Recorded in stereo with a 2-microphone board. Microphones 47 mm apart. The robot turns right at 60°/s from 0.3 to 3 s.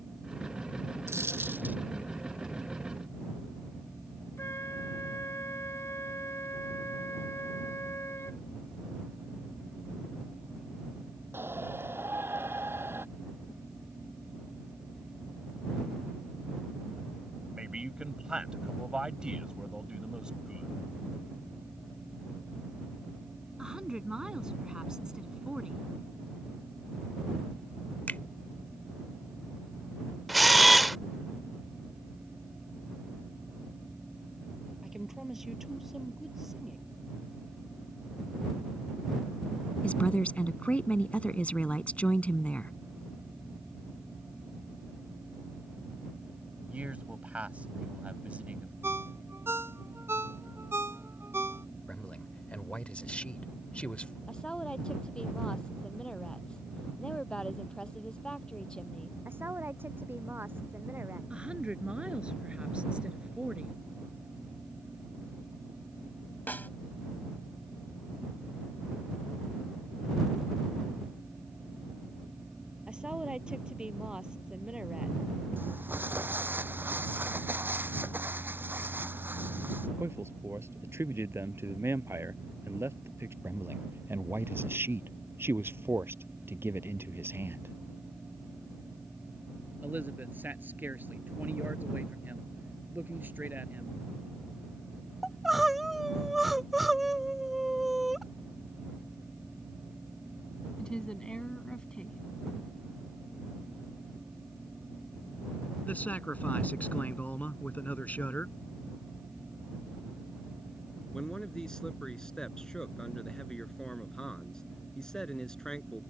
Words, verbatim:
Maybe you can plant a couple of ideas where they'll do the most good. A hundred miles, perhaps, instead of forty. I can promise you two some good singing. His brothers and a great many other Israelites joined him there. Years will pass and we will have visiting of trembling and white as a sheet. She was... I saw what I took to be mosques and minarets. They were about as impressive as factory chimneys. I saw what I took to be mosques and minarets. A hundred miles, perhaps, instead of forty. I saw what I took to be mosques and minarets. Teufelsbürst attributed them to the vampire and left the picture trembling and white as a sheet. She was forced to give it into his hand. Elizabeth sat scarcely twenty yards away from him, looking straight at him. It is an error of taste. The sacrifice, exclaimed Alma with another shudder. When one of these slippery steps shook under the heavier form of Hans, he said in his tranquil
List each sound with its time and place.
1.1 s a dropped coin: 85° right; by 1.8 s 40° right
4.4 s a flute: 75° left (ahead or behind)
11.3 s a shout: 65° right (ahead or behind)
17.6 s a man speaking: 20° right (ahead or behind)
23.6 s a woman speaking: 15° right (ahead or behind)
28.1 s a finger snap: 45° left (ahead or behind)
30.3 s a camera shutter: centre (ahead or behind)
34.8 s a woman speaking: 5° right (ahead or behind)
39.8 s a woman speaking: 30° left (ahead or behind)
46.7 s a man speaking: 35° right (ahead or behind)
48.8 s a ringtone: 80° right
51.9 s a man speaking: 30° left (ahead or behind)
54.3 s a woman speaking: 20° left (ahead or behind)
59.2 s a woman speaking: 55° right (ahead or behind)
61.3 s a woman speaking: 25° right (ahead or behind)
66.5 s a snare drum: 50° left (ahead or behind)
72.9 s a woman speaking: 20° right (ahead or behind)
75.6 s crumpling: 55° right (ahead or behind)
80.0 s a man speaking: 80° right
83.4 s a man speaking: 65° right (ahead or behind)
89.8 s a man speaking: 50° right (ahead or behind)
95.2 s crying: 5° right (ahead or behind)
100.8 s a woman speaking: 20° left (ahead or behind)
105.8 s a man speaking: 40° left (ahead or behind)
111.1 s a man speaking: 15° left (ahead or behind)